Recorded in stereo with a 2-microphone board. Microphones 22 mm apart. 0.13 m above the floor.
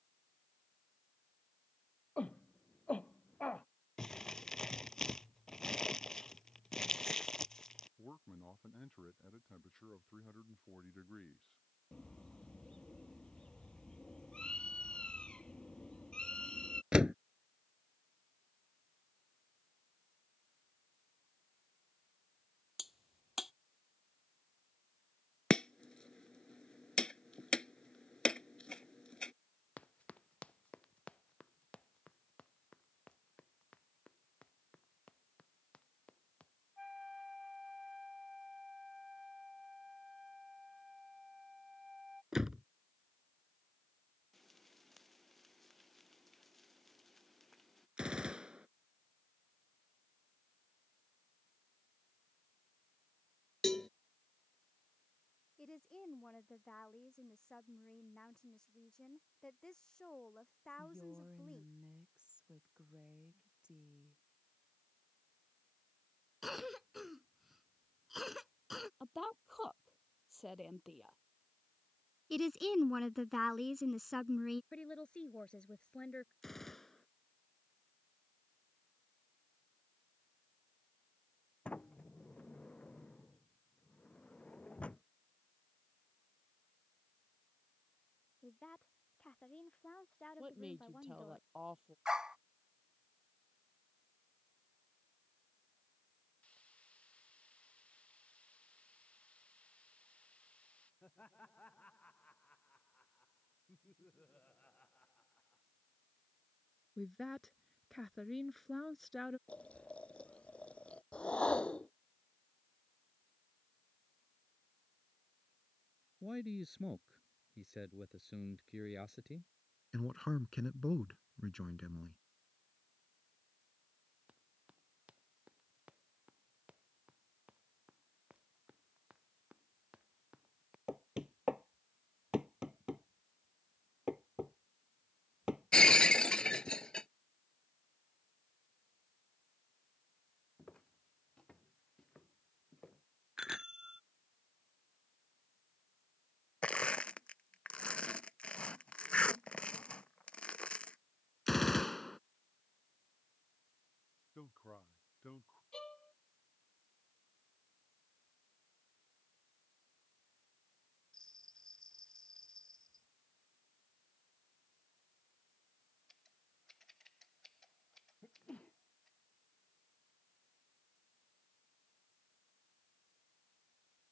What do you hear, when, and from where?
2.2 s a shout: 65° left (ahead or behind)
4.0 s crumpling: 30° left (ahead or behind)
8.0 s a man speaking: 20° left (ahead or behind)
11.9 s a bird: 50° left (ahead or behind)
16.9 s a door slam: 45° right (ahead or behind)
22.8 s a crack: 15° right (ahead or behind)
25.5 s chopping: 45° left (ahead or behind)
29.8 s running footsteps: 75° left (ahead or behind); by 36.5 s 55° left (ahead or behind)
36.8 s a flute: 5° left (ahead or behind)
42.3 s a door slam: 20° right (ahead or behind)
44.3 s frying: 5° left (ahead or behind)
48.0 s a gunshot: 45° right (ahead or behind)
53.6 s a cowbell: 15° left (ahead or behind)
55.6 s a woman speaking: 35° left (ahead or behind)
60.8 s a woman speaking: 45° right (ahead or behind)
66.4 s a cough: 10° right (ahead or behind)
69.0 s a woman speaking: 5° right (ahead or behind)
72.3 s a woman speaking: centre (ahead or behind)
74.7 s a woman speaking: 50° left (ahead or behind)
76.4 s a gunshot: 15° left (ahead or behind)
81.7 s a sliding door: 65° left (ahead or behind)
88.4 s a woman speaking: 50° left (ahead or behind)
90.4 s a woman speaking: 35° right (ahead or behind)
92.0 s a dog barking: 35° right (ahead or behind)
96.4 s frying: 65° left (ahead or behind)
101.0 s laughter: 80° left
107.0 s a woman speaking: 10° left (ahead or behind)
109.5 s boiling: 65° left (ahead or behind)
111.1 s a whoosh: 55° left (ahead or behind)
116.2 s a man speaking: 10° right (ahead or behind)
119.9 s a man speaking: 20° left (ahead or behind)
124.3 s running footsteps: 65° right (ahead or behind); by 130.8 s 55° right (ahead or behind)
130.9 s knocking: 40° right (ahead or behind)
135.7 s breaking glass: 45° left (ahead or behind)
140.6 s footsteps: 55° left (ahead or behind); by 143.1 s 35° left (ahead or behind)
143.4 s a bicycle bell: 25° right (ahead or behind)
146.6 s crushing: 60° left (ahead or behind)
151.5 s a gunshot: 10° left (ahead or behind)
154.3 s a man speaking: 40° left (ahead or behind)
155.7 s a violin: 35° left (ahead or behind)
161.1 s a bell: 30° left (ahead or behind)
166.1 s scissors: 20° left (ahead or behind)
168.2 s a sneeze: 75° left (ahead or behind)